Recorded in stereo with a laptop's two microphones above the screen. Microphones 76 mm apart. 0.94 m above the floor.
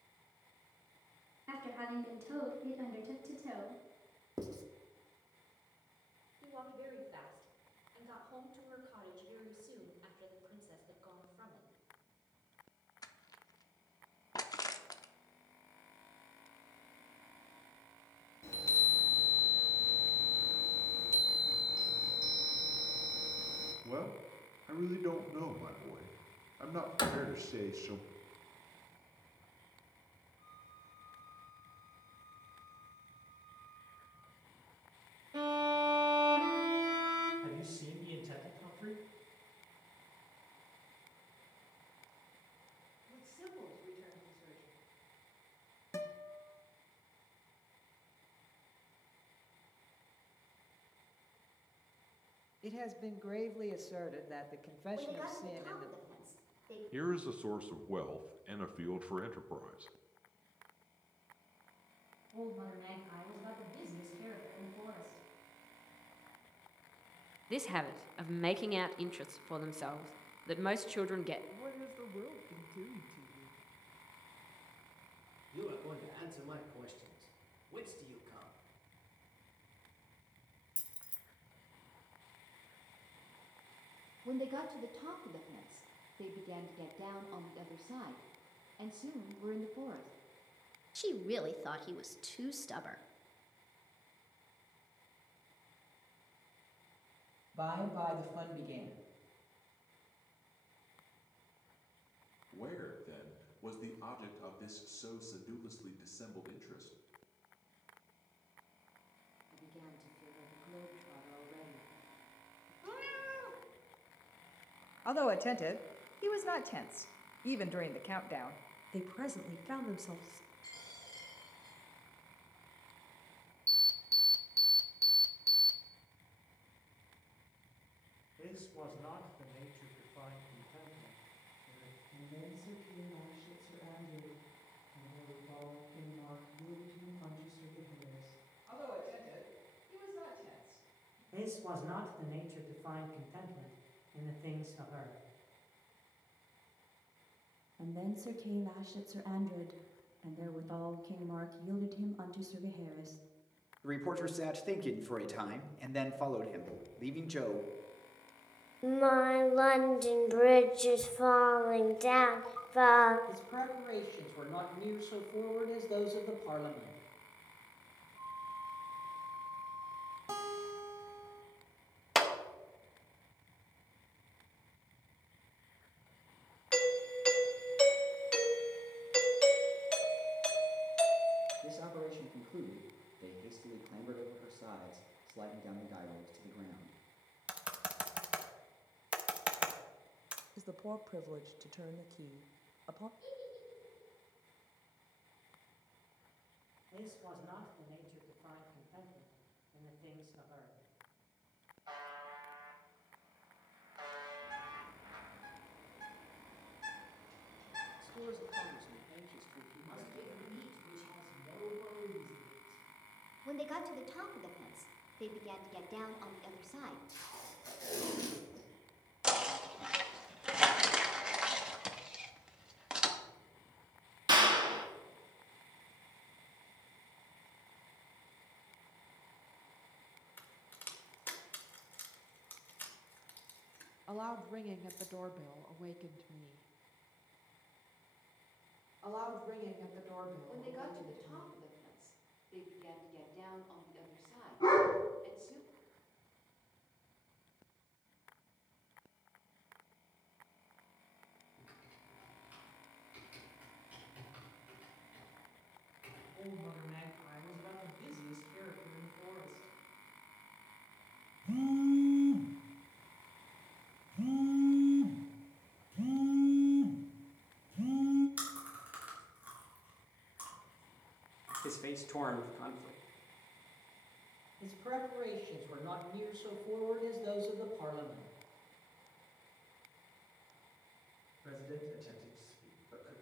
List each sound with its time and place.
1.5 s a woman speaking: 35° right (ahead or behind), 1.7 m
4.4 s writing: 55° right (ahead or behind), 1.3 m
6.4 s a woman speaking: 75° right (ahead or behind), 3.5 m
13.0 s crushing: 55° left (ahead or behind), 0.6 m
18.4 s a chime: 40° left (ahead or behind), 1.6 m
23.8 s a man speaking: 45° right (ahead or behind), 1.6 m
27.0 s a door slam: 80° left, 1.1 m
30.4 s a flute: 65° right (ahead or behind), 4 m
35.3 s a violin: 65° right (ahead or behind), 1.6 m
37.4 s a man speaking: 65° right (ahead or behind), 5.5 m
43.1 s a woman speaking: 15° left (ahead or behind), 4 m
45.9 s a guitar: 35° left (ahead or behind), 1.0 m
52.6 s a man speaking: centre (ahead or behind), 1.2 m
54.9 s a woman speaking: 40° right (ahead or behind), 4 m
56.9 s a man speaking: 15° right (ahead or behind), 0.7 m
62.3 s a woman speaking: 80° right, 4.5 m
67.5 s a woman speaking: 5° right (ahead or behind), 0.6 m
71.5 s a woman speaking: 15° right (ahead or behind), 0.8 m
75.5 s a man speaking: 80° right, 2.5 m
80.8 s keys jangling: 15° right (ahead or behind), 0.5 m
84.2 s a woman speaking: 65° right (ahead or behind), 0.9 m
91.0 s a woman speaking: centre (ahead or behind), 0.7 m
97.5 s a woman speaking: 45° right (ahead or behind), 4 m
102.5 s a man speaking: 45° left (ahead or behind), 1.9 m
109.5 s a woman speaking: 5° right (ahead or behind), 1.4 m
112.8 s a cat meowing: 20° right (ahead or behind), 1.8 m
115.0 s a woman speaking: 30° left (ahead or behind), 0.8 m
118.9 s a woman speaking: 5° right (ahead or behind), 1.0 m
120.6 s a dropped coin: 60° left (ahead or behind), 5.5 m
123.7 s an alarm: 45° right (ahead or behind), 0.9 m
128.4 s a man speaking: 20° left (ahead or behind), 1.6 m
132.1 s a woman speaking: 55° left (ahead or behind), 6.5 m
138.7 s a woman speaking: 20° right (ahead or behind), 5 m
141.3 s a man speaking: 35° right (ahead or behind), 2 m
147.8 s a woman speaking: 50° right (ahead or behind), 1.3 m
153.8 s a man speaking: centre (ahead or behind), 1.5 m
156.6 s knocking: 25° left (ahead or behind), 6.5 m
158.8 s singing: 5° left (ahead or behind), 0.6 m
163.3 s a man speaking: 60° left (ahead or behind), 2.5 m
168.2 s a flute: 65° right (ahead or behind), 1.9 m
170.3 s a guitar: 40° right (ahead or behind), 0.9 m
172.2 s a clap: centre (ahead or behind), 0.8 m
176.7 s a doorbell: 10° left (ahead or behind), 2 m
181.6 s a man speaking: 65° right (ahead or behind), 1.1 m
187.5 s typing on a keyboard: 15° right (ahead or behind), 1.0 m
190.6 s a woman speaking: 45° right (ahead or behind), 0.5 m
193.2 s a giggle: 50° left (ahead or behind), 6.5 m
196.9 s a man speaking: 75° right (ahead or behind), 2.5 m
201.9 s a buzzer: 75° right (ahead or behind), 2 m
204.4 s a bird: 60° right (ahead or behind), 3.5 m
208.0 s a man speaking: 70° right (ahead or behind), 1.5 m
209.7 s a man speaking: 10° right (ahead or behind), 3.5 m
213.4 s a woman speaking: centre (ahead or behind), 1.7 m
217.1 s tape being pulled: 55° left (ahead or behind), 4.5 m
219.2 s knocking: 10° right (ahead or behind), 1.3 m
224.3 s a clap: 75° right (ahead or behind), 1.6 m
230.4 s a crack: 25° left (ahead or behind), 1.9 m
234.1 s a woman speaking: 15° right (ahead or behind), 0.8 m
239.0 s a woman speaking: 45° right (ahead or behind), 3 m
240.5 s a woman speaking: 10° left (ahead or behind), 3 m
244.6 s a dog barking: 75° left (ahead or behind), 3.5 m
251.6 s typing on a keyboard: 20° right (ahead or behind), 4.5 m
256.3 s a woman speaking: 5° left (ahead or behind), 3.5 m
261.4 s a phone buzzing: 25° right (ahead or behind), 1.5 m
268.4 s chewing: 20° right (ahead or behind), 2.5 m
271.6 s a man speaking: 40° left (ahead or behind), 1.3 m
274.6 s a man speaking: 65° right (ahead or behind), 2.5 m
281.4 s a man speaking: 5° left (ahead or behind), 6 m